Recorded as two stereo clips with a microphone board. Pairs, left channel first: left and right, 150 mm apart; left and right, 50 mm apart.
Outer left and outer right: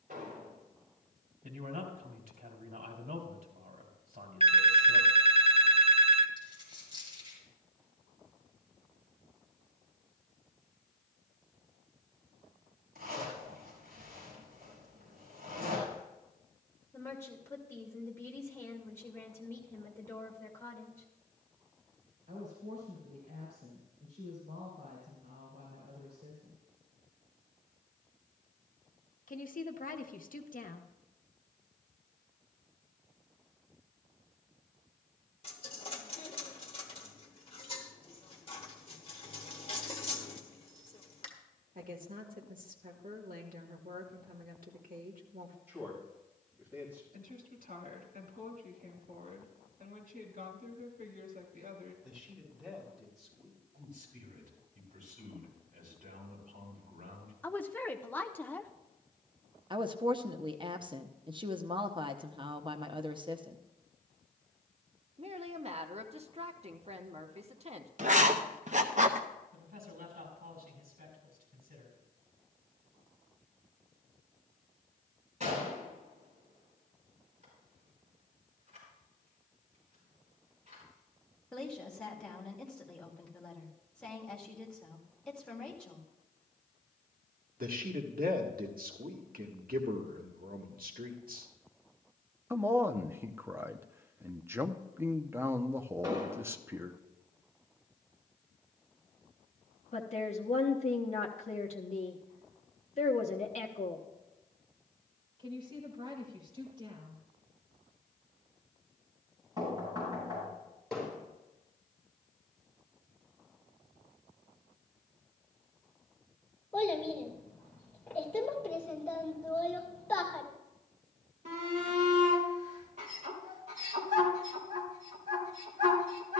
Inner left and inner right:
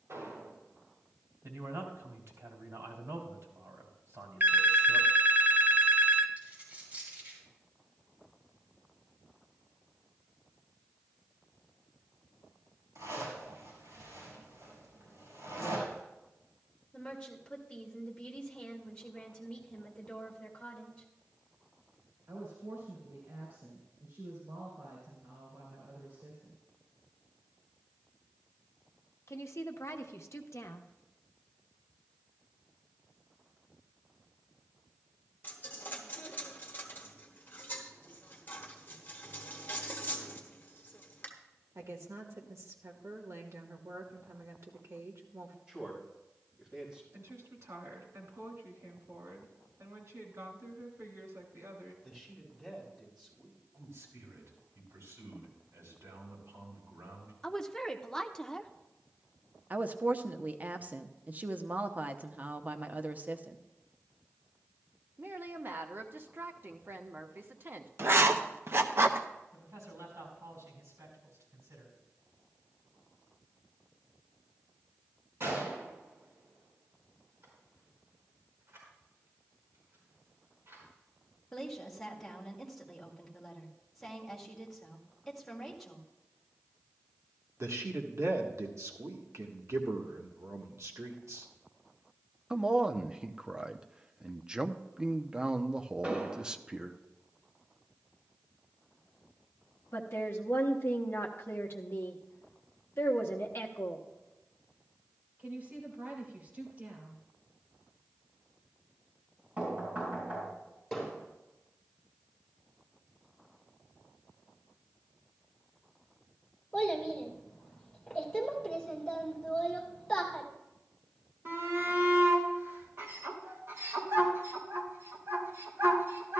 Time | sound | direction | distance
0.1 | an explosion | 75° right (ahead or behind) | 3.5 m
1.4 | a man speaking | 80° right | 2.5 m
4.4 | a phone ringing | 40° right (ahead or behind) | 0.5 m
6.4 | a dropped coin | 35° right (ahead or behind) | 3 m
12.9 | a zipper | 85° right | 5.5 m
16.9 | a woman speaking | 15° left (ahead or behind) | 1.9 m
22.3 | a woman speaking | 80° right | 2.5 m
29.3 | a woman speaking | 65° left (ahead or behind) | 0.8 m
35.4 | a dropped coin | 40° left (ahead or behind) | 1.2 m
41.8 | a woman speaking | 70° right (ahead or behind) | 1.3 m
45.7 | a man speaking | 15° right (ahead or behind) | 4.5 m
47.1 | a woman speaking | 75° right (ahead or behind) | 2.5 m
52.0 | a man speaking | centre (ahead or behind) | 4.5 m
53.7 | a man speaking | 75° right (ahead or behind) | 4 m
57.4 | a woman speaking | 10° left (ahead or behind) | 0.6 m
59.7 | a woman speaking | 30° right (ahead or behind) | 0.7 m
65.2 | a woman speaking | 45° right (ahead or behind) | 0.8 m
68.0 | writing | 55° right (ahead or behind) | 0.6 m
69.5 | a man speaking | 85° right | 4 m
75.4 | a gunshot | 55° right (ahead or behind) | 5 m
81.5 | a woman speaking | 5° left (ahead or behind) | 2.0 m
87.6 | a man speaking | 75° right (ahead or behind) | 1.4 m
92.5 | a man speaking | 15° right (ahead or behind) | 0.6 m
96.0 | an explosion | 25° right (ahead or behind) | 1.0 m
99.9 | a woman speaking | 50° left (ahead or behind) | 0.8 m
105.4 | a woman speaking | 35° right (ahead or behind) | 3 m
109.6 | knocking | 25° right (ahead or behind) | 6 m
110.9 | hammering | centre (ahead or behind) | 5 m
116.7 | a child speaking | 10° left (ahead or behind) | 3 m
121.5 | a shout | 55° right (ahead or behind) | 2.5 m